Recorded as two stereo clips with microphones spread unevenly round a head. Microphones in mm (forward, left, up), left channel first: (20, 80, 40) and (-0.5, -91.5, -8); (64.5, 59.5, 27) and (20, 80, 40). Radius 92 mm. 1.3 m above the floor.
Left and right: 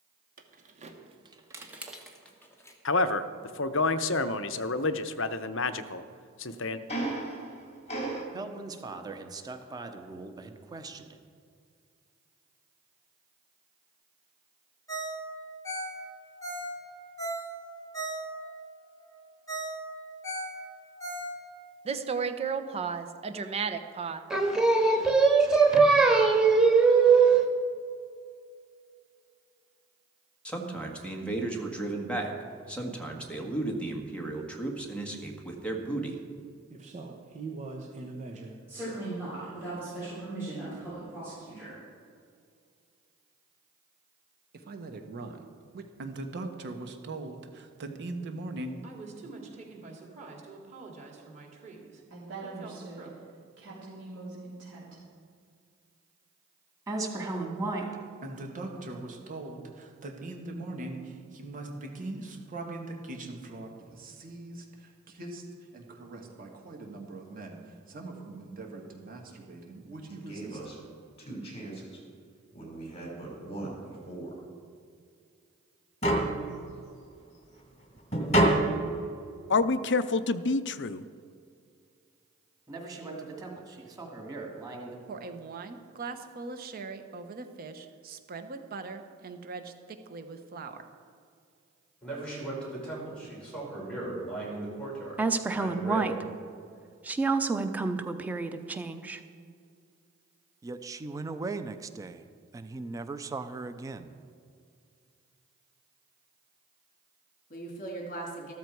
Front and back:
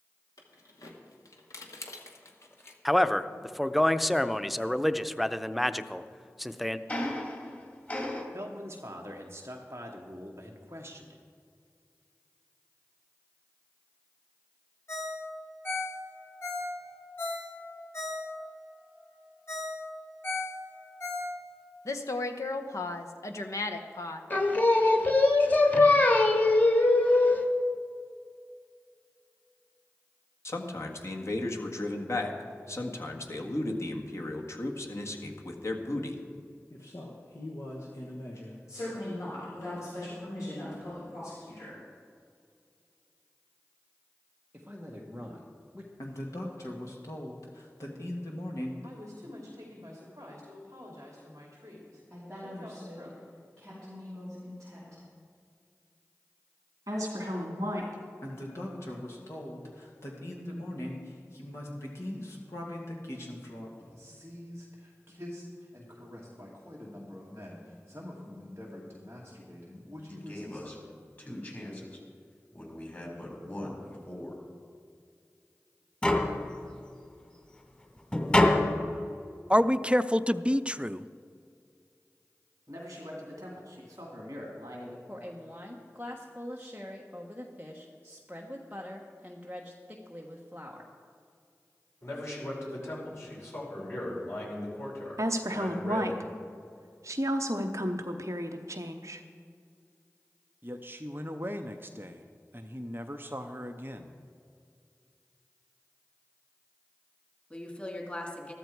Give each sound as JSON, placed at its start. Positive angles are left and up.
{"t": 0.4, "sound": "keys jangling", "azimuth_deg": -55, "distance_m": 1.5}
{"t": 2.9, "sound": "a man speaking", "azimuth_deg": 65, "distance_m": 0.7}
{"t": 6.9, "sound": "ticking", "azimuth_deg": 30, "distance_m": 3.0}
{"t": 8.3, "sound": "a man speaking", "azimuth_deg": -155, "distance_m": 1.0}
{"t": 14.9, "sound": "a ringtone", "azimuth_deg": 15, "distance_m": 2.5}
{"t": 21.9, "sound": "a woman speaking", "azimuth_deg": -40, "distance_m": 1.0}
{"t": 24.3, "sound": "singing", "azimuth_deg": 20, "distance_m": 1.1}
{"t": 30.4, "sound": "a man speaking", "azimuth_deg": 0, "distance_m": 1.7}
{"t": 36.7, "sound": "a man speaking", "azimuth_deg": -50, "distance_m": 1.2}
{"t": 38.7, "sound": "a woman speaking", "azimuth_deg": -15, "distance_m": 6.5}
{"t": 44.5, "sound": "a man speaking", "azimuth_deg": -125, "distance_m": 1.4}
{"t": 46.0, "sound": "a man speaking", "azimuth_deg": -70, "distance_m": 1.3}
{"t": 48.8, "sound": "a woman speaking", "azimuth_deg": -150, "distance_m": 2.5}
{"t": 52.1, "sound": "a woman speaking", "azimuth_deg": -110, "distance_m": 3.5}
{"t": 56.9, "sound": "a woman speaking", "azimuth_deg": -170, "distance_m": 2.0}
{"t": 58.2, "sound": "a man speaking", "azimuth_deg": -55, "distance_m": 2.0}
{"t": 63.8, "sound": "a man speaking", "azimuth_deg": -135, "distance_m": 2.0}
{"t": 70.1, "sound": "a man speaking", "azimuth_deg": 25, "distance_m": 5.0}
{"t": 76.0, "sound": "tapping", "azimuth_deg": 45, "distance_m": 1.9}
{"t": 79.5, "sound": "a man speaking", "azimuth_deg": 80, "distance_m": 0.5}
{"t": 82.7, "sound": "a man speaking", "azimuth_deg": -170, "distance_m": 2.0}
{"t": 85.1, "sound": "a woman speaking", "azimuth_deg": -130, "distance_m": 1.1}
{"t": 92.0, "sound": "a man speaking", "azimuth_deg": 0, "distance_m": 5.5}
{"t": 95.2, "sound": "a woman speaking", "azimuth_deg": -170, "distance_m": 0.7}
{"t": 100.6, "sound": "a man speaking", "azimuth_deg": -150, "distance_m": 0.6}
{"t": 107.5, "sound": "a woman speaking", "azimuth_deg": 40, "distance_m": 2.5}